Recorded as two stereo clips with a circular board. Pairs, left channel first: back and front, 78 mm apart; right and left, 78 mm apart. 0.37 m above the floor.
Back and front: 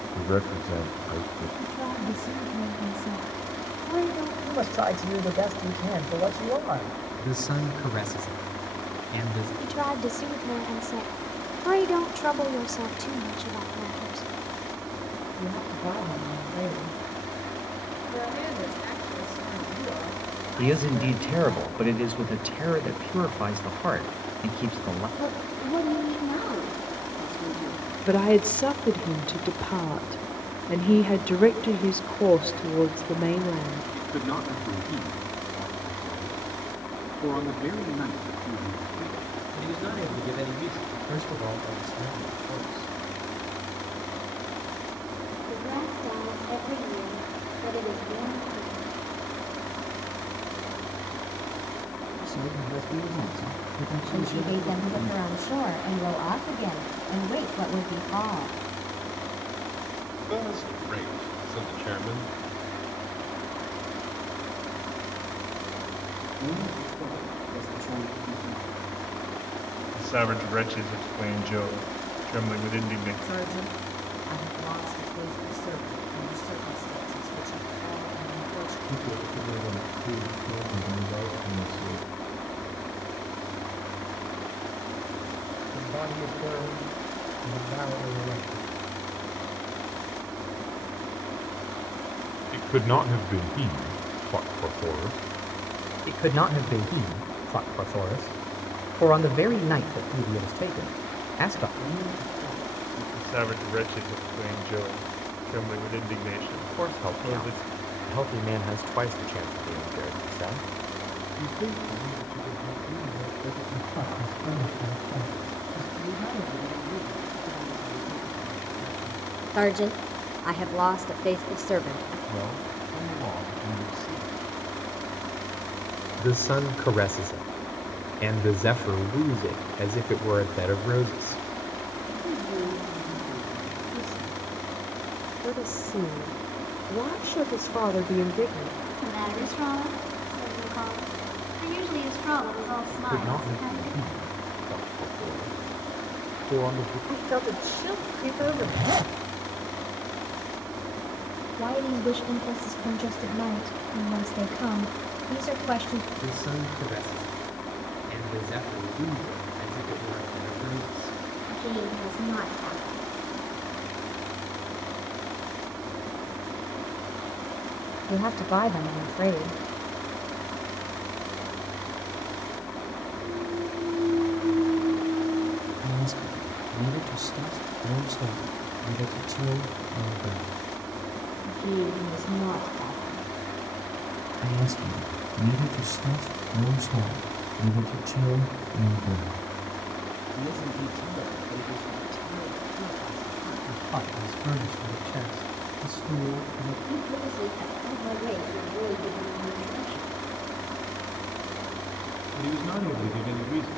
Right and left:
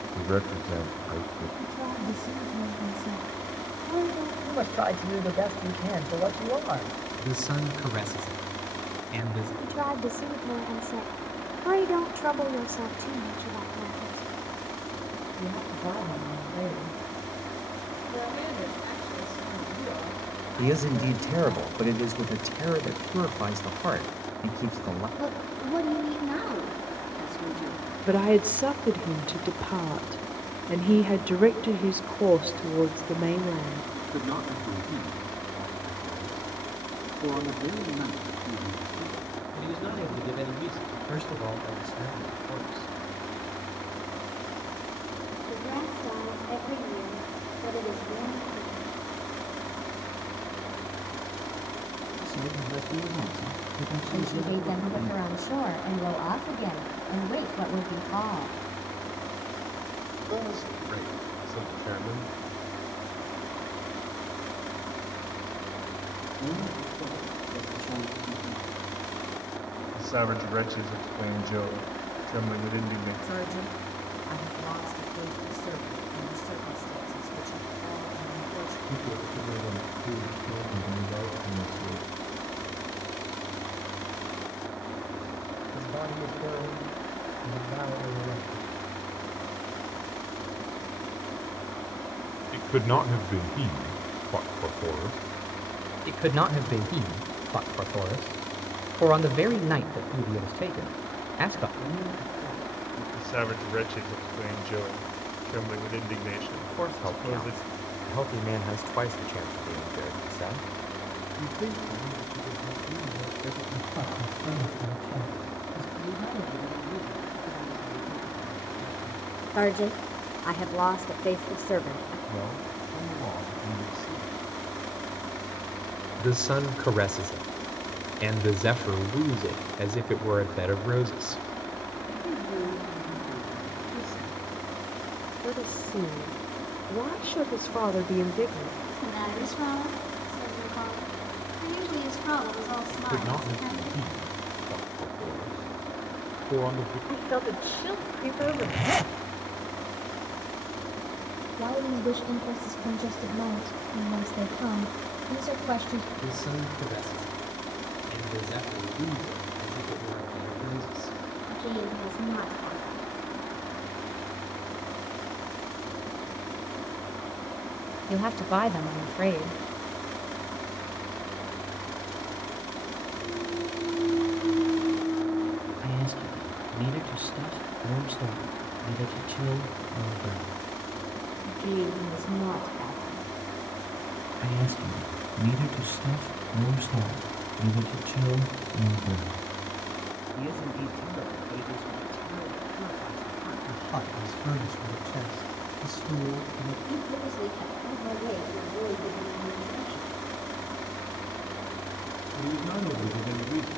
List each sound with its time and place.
0.1 s a man speaking: 160° left, 1.5 m
1.6 s a woman speaking: 125° left, 3 m
4.4 s a man speaking: 30° left, 2 m
7.2 s a man speaking: 165° left, 4.5 m
9.6 s a woman speaking: 100° left, 1.0 m
15.4 s a woman speaking: 130° right, 7 m
18.1 s a woman speaking: 120° right, 5.5 m
20.6 s a man speaking: 65° left, 1.6 m
25.2 s a woman speaking: 175° left, 6 m
28.1 s a woman speaking: 135° left, 0.9 m
33.9 s a man speaking: 120° left, 4.5 m
39.5 s a man speaking: 85° right, 5.5 m
41.1 s a man speaking: 10° right, 2.5 m
45.5 s a woman speaking: 50° right, 7.5 m
52.2 s a man speaking: 175° left, 3 m
54.1 s a woman speaking: 130° right, 2.5 m
60.3 s a man speaking: 80° left, 2 m
66.4 s a man speaking: 55° right, 6 m
69.9 s a man speaking: 95° left, 2 m
73.2 s a woman speaking: 135° right, 3.5 m
78.9 s a man speaking: 145° right, 5.5 m
85.7 s a man speaking: 80° left, 2.5 m
92.5 s a man speaking: 135° right, 1.5 m
96.1 s a man speaking: 145° left, 1.4 m
101.8 s a man speaking: 125° right, 9 m
103.1 s a man speaking: 20° right, 0.9 m
106.5 s a man speaking: 50° right, 1.0 m
111.4 s a man speaking: 175° left, 5 m
113.7 s a man speaking: 175° right, 8.5 m
116.0 s a man speaking: 110° right, 2.5 m
119.5 s a woman speaking: 75° right, 1.0 m
122.3 s a man speaking: 100° right, 3 m
126.2 s a man speaking: 155° left, 1.1 m
132.1 s a man speaking: 50° right, 5.5 m
135.4 s a woman speaking: 150° right, 1.0 m
138.9 s a woman speaking: 70° right, 4.5 m
142.9 s a man speaking: 20° left, 1.1 m
147.1 s a woman speaking: 40° right, 1.8 m
148.4 s a zipper: straight ahead, 0.8 m
151.6 s a woman speaking: 95° left, 1.6 m
156.2 s a man speaking: 70° right, 5 m
161.5 s a woman speaking: 110° right, 5 m
168.1 s a woman speaking: 175° left, 1.3 m
173.2 s a clunk: 25° right, 3 m
175.8 s a man speaking: 20° left, 1.8 m
181.4 s a woman speaking: 150° right, 7.5 m
184.4 s a man speaking: 30° left, 2 m
190.3 s a man speaking: 160° right, 4 m
193.7 s a man speaking: 70° right, 3 m
196.9 s a woman speaking: 80° right, 7.5 m
202.3 s a man speaking: 100° right, 3.5 m